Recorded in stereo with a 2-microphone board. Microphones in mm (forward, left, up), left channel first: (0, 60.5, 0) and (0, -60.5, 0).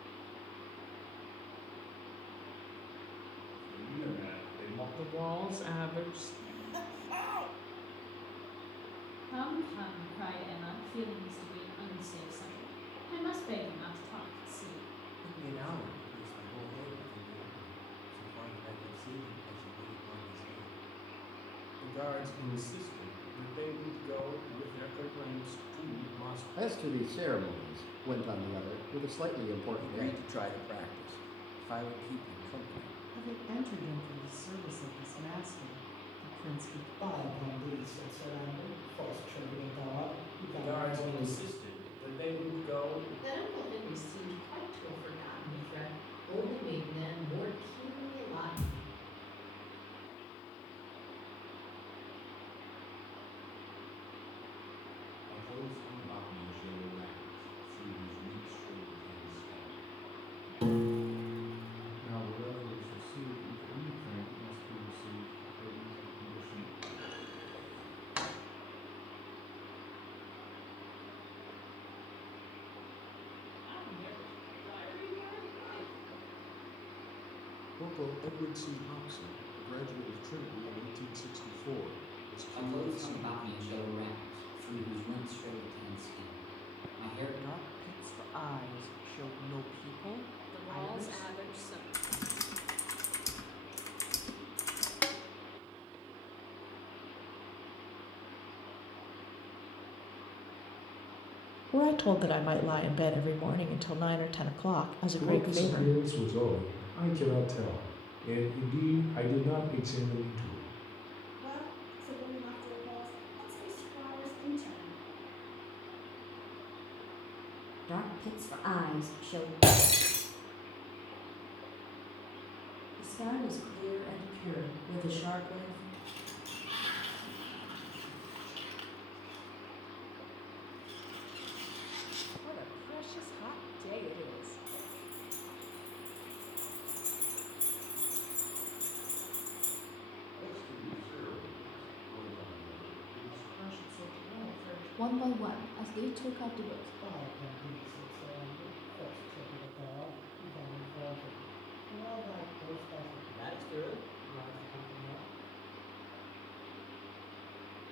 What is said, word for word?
The walls, Abers. Come, come, cried Emma, feeling this to be an unsafe subject. I must beg you not to talk at sea. Took me an hour to place my whole head within the opening, so far that I could see him as he lay upon his head. The guards insisted that they would go with their complaints to Moscow. As to the ceremonies, went on the other, with a slightly important air. To try the practice, if I would keep him company. Having entered into the service of his master, the prince replied, upon these, said Sir Lambert, false traitor God. The guards insisted that they would go. That Uncle Henry seemed quite to have forgotten the threat, only made men more keenly alive. A close unbuttoning show laughed through his weak shoulder and his head. Now whatever is received with anything must be received according to the condition. Corporal Edward C. Hobson, a graduate of Trinity in eighteen sixty-four, was killed about me in yellow rags through whose wind straight tan skin. My hair dark pits for eyes showed no pupil. The walls average some. Were I told that I might lie in bed every morning until nine or ten o'clock as a great favor. What this appearance was owing, I cannot tell, and indeed I did not examine into it. Well, said William after a pause, let's say Squire's intern. Dark pits for eyes showed. The sky was clear and pure, with a sharp wave. What a precious hot day it is. One by one, as they took out the books. That's good.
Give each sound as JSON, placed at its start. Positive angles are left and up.
{"t": 3.5, "sound": "a man speaking", "side_deg": 75, "distance_m": 3.5}
{"t": 5.0, "sound": "a woman speaking", "side_deg": -10, "distance_m": 1.0}
{"t": 6.4, "sound": "laughter", "side_deg": -55, "distance_m": 0.9}
{"t": 9.3, "sound": "a woman speaking", "side_deg": 15, "distance_m": 1.9}
{"t": 15.2, "sound": "a man speaking", "side_deg": 0, "distance_m": 1.2}
{"t": 21.8, "sound": "a man speaking", "side_deg": 30, "distance_m": 1.4}
{"t": 26.6, "sound": "a man speaking", "side_deg": -35, "distance_m": 1.0}
{"t": 29.8, "sound": "a man speaking", "side_deg": 20, "distance_m": 0.9}
{"t": 33.1, "sound": "a woman speaking", "side_deg": -20, "distance_m": 1.0}
{"t": 37.0, "sound": "a man speaking", "side_deg": 75, "distance_m": 4.0}
{"t": 40.5, "sound": "a man speaking", "side_deg": 35, "distance_m": 3.0}
{"t": 43.2, "sound": "a woman speaking", "side_deg": 70, "distance_m": 3.0}
{"t": 48.6, "sound": "a thud", "side_deg": 20, "distance_m": 1.2}
{"t": 55.3, "sound": "a man speaking", "side_deg": 70, "distance_m": 4.0}
{"t": 60.6, "sound": "a piano", "side_deg": -55, "distance_m": 0.9}
{"t": 62.0, "sound": "a man speaking", "side_deg": 20, "distance_m": 2.5}
{"t": 66.8, "sound": "a clunk", "side_deg": -10, "distance_m": 1.3}
{"t": 73.6, "sound": "a woman speaking", "side_deg": 70, "distance_m": 3.0}
{"t": 77.8, "sound": "a man speaking", "side_deg": 30, "distance_m": 0.9}
{"t": 82.5, "sound": "a man speaking", "side_deg": -60, "distance_m": 2.0}
{"t": 87.4, "sound": "a woman speaking", "side_deg": 10, "distance_m": 0.7}
{"t": 90.5, "sound": "a woman speaking", "side_deg": 0, "distance_m": 1.2}
{"t": 91.9, "sound": "typing on a keyboard", "side_deg": 25, "distance_m": 0.5}
{"t": 95.0, "sound": "a snare drum", "side_deg": 15, "distance_m": 0.5}
{"t": 101.7, "sound": "a woman speaking", "side_deg": 45, "distance_m": 0.5}
{"t": 105.2, "sound": "a man speaking", "side_deg": 25, "distance_m": 1.3}
{"t": 111.4, "sound": "a woman speaking", "side_deg": -50, "distance_m": 1.4}
{"t": 117.9, "sound": "a woman speaking", "side_deg": 45, "distance_m": 0.9}
{"t": 119.6, "sound": "breaking glass", "side_deg": -55, "distance_m": 1.3}
{"t": 123.0, "sound": "a woman speaking", "side_deg": 45, "distance_m": 2.0}
{"t": 125.9, "sound": "a sliding door", "side_deg": -55, "distance_m": 1.0}
{"t": 132.4, "sound": "a woman speaking", "side_deg": 45, "distance_m": 0.7}
{"t": 134.7, "sound": "keys jangling", "side_deg": 10, "distance_m": 2.5}
{"t": 140.4, "sound": "a man speaking", "side_deg": 60, "distance_m": 2.0}
{"t": 143.6, "sound": "a woman speaking", "side_deg": 70, "distance_m": 3.5}
{"t": 145.0, "sound": "a woman speaking", "side_deg": 45, "distance_m": 1.2}
{"t": 147.0, "sound": "a man speaking", "side_deg": 35, "distance_m": 2.5}
{"t": 153.3, "sound": "a man speaking", "side_deg": 35, "distance_m": 2.5}